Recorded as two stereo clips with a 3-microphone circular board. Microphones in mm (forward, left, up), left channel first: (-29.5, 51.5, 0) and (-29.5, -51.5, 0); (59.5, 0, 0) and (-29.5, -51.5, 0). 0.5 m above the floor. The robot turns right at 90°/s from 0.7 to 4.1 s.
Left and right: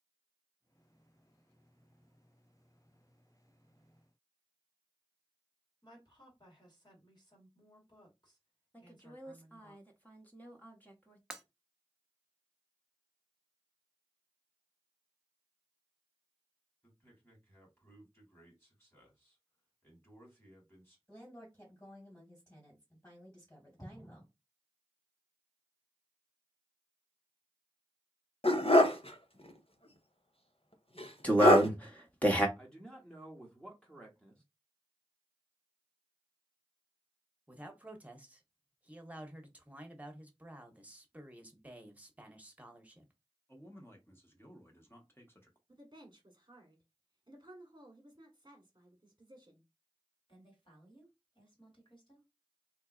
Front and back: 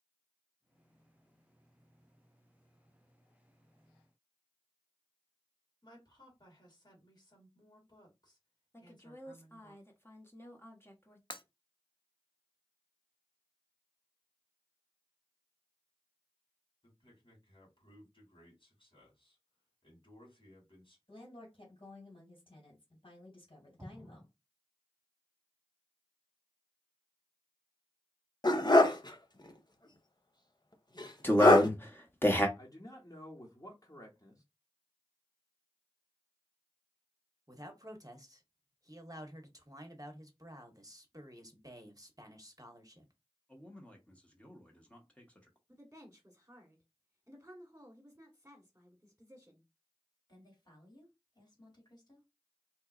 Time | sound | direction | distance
5.8 | a woman speaking | 65° left | 2 m
8.7 | a woman speaking | 45° left | 0.9 m
11.3 | breaking glass | 5° right | 0.5 m
16.8 | a man speaking | 30° left | 2.0 m
21.1 | a woman speaking | 35° left | 2 m
23.8 | an explosion | 145° left | 0.9 m
28.4 | a dog barking | 75° left | 0.6 m
31.2 | a man speaking | 40° left | 1.0 m
32.6 | a man speaking | 15° left | 0.9 m
37.5 | a man speaking | 155° right | 0.8 m
43.5 | a man speaking | 85° left | 0.9 m
45.7 | a woman speaking | 95° right | 1.2 m
50.3 | a woman speaking | 70° left | 2 m